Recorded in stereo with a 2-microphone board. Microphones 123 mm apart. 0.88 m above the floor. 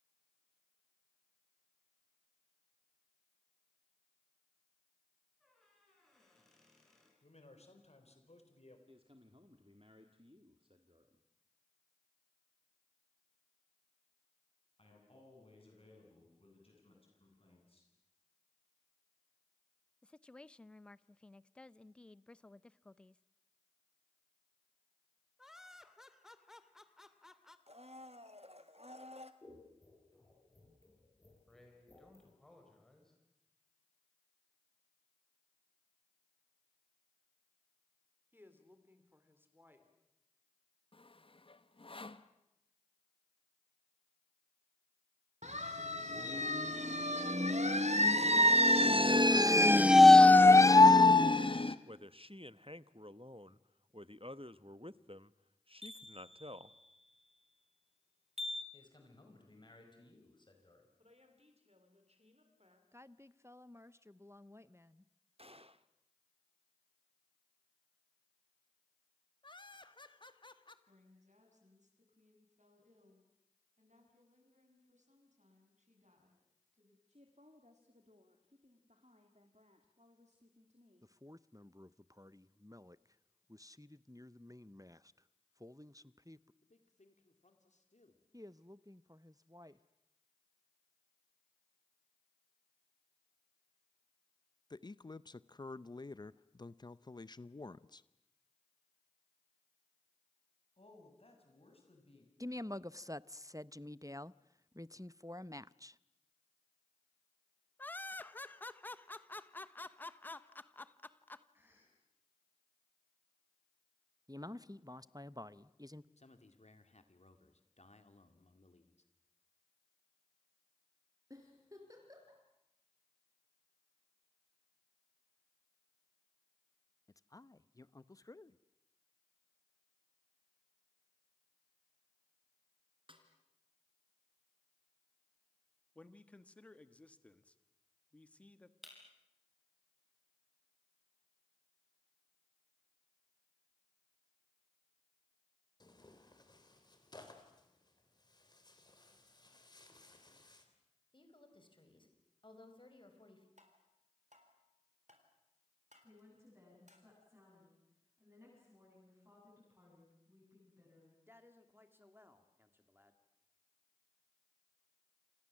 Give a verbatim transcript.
Women are sometimes supposed to be able... He is coming home to be married to you, said Gordon. I am always available for legitimate complaints. The situation, remarked the Phoenix, does indeed bristle with difficulties. Ray, don't apologize. He is looking for his wife. Whether she and Hank were alone or the others were with them, she could not tell. He is coming home to be married to you, said Dory. But I am detailing a chain of facts. God big fella marster belong white man. During his absence, the queen fell ill, and after lingering for some time, she died. To the she had followed us to the door, keeping behind Van Brandt while he was speaking to me. The fourth member of the party, Melik, was seated near the mainmast, folding some paper. The big thing confronts us still. He is looking for his wife. The eclipse occurred later than calculation warrants. Oh, that's worse than being... Give me a mug of suds, said Jimmy Dale, reaching for a match. The amount of heat lost by a body isn't... Some of these rare happy rovers die alone among the leaves. It's I, your Uncle Scrooge. When we consider existence, we see that the eucalyptus trees, although thirty or forty feet. We went to bed and slept soundly, and the next morning your father departed, weeping bitterly. Dad isn't quite so well, answered the lad.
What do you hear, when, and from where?
5.4 s a squeak: 5° left (ahead or behind), 6.5 m
7.2 s a man speaking: 60° left (ahead or behind), 4.5 m
8.9 s a man speaking: 50° right (ahead or behind), 1.5 m
14.8 s a man speaking: 50° left (ahead or behind), 9.5 m
20.0 s a woman speaking: 10° left (ahead or behind), 0.6 m
25.4 s laughter: 5° right (ahead or behind), 2.5 m
27.7 s a blender: 60° right (ahead or behind), 1.5 m
29.4 s scissors: 25° left (ahead or behind), 9 m
31.5 s a man speaking: 5° left (ahead or behind), 5.5 m
38.3 s a woman speaking: 15° right (ahead or behind), 3.5 m
40.9 s sawing: 50° left (ahead or behind), 1.0 m
45.4 s a siren: 75° right (ahead or behind), 2.5 m; by 51.8 s 50° left (ahead or behind), 1.2 m
51.9 s a man speaking: 50° right (ahead or behind), 0.8 m
55.8 s a chime: 60° right (ahead or behind), 1.5 m
58.7 s a man speaking: 40° left (ahead or behind), 5.5 m
61.0 s a woman speaking: 60° right (ahead or behind), 3.5 m
62.9 s a woman speaking: 20° right (ahead or behind), 0.8 m
65.4 s a gunshot: 55° right (ahead or behind), 0.9 m
69.4 s laughter: 40° left (ahead or behind), 1.8 m
70.9 s a woman speaking: 80° right, 7 m
77.1 s a woman speaking: 70° right (ahead or behind), 2.5 m
81.0 s a man speaking: 30° right (ahead or behind), 0.6 m
86.6 s a man speaking: 75° left (ahead or behind), 2.5 m
88.3 s a woman speaking: 30° right (ahead or behind), 0.5 m
94.7 s a man speaking: 35° left (ahead or behind), 0.6 m
100.8 s a woman speaking: 55° left (ahead or behind), 6.5 m
102.4 s a woman speaking: 25° right (ahead or behind), 0.5 m
107.8 s laughter: 15° left (ahead or behind), 1.1 m
111.5 s a cough: 20° right (ahead or behind), 5.5 m
114.3 s a man speaking: 30° right (ahead or behind), 0.7 m
116.2 s a man speaking: 65° left (ahead or behind), 2.5 m
121.3 s a giggle: 30° right (ahead or behind), 5 m
127.1 s a man speaking: 30° left (ahead or behind), 0.7 m
133.1 s a snare drum: 45° right (ahead or behind), 3 m
135.9 s a man speaking: 10° left (ahead or behind), 1.4 m
138.8 s breaking glass: 5° right (ahead or behind), 6.5 m
145.8 s tearing paper: 35° left (ahead or behind), 3.5 m
151.1 s a woman speaking: 45° left (ahead or behind), 4.5 m
153.6 s tapping: 75° right (ahead or behind), 4 m
156.0 s a woman speaking: 20° right (ahead or behind), 9 m
161.3 s a man speaking: 20° right (ahead or behind), 2.5 m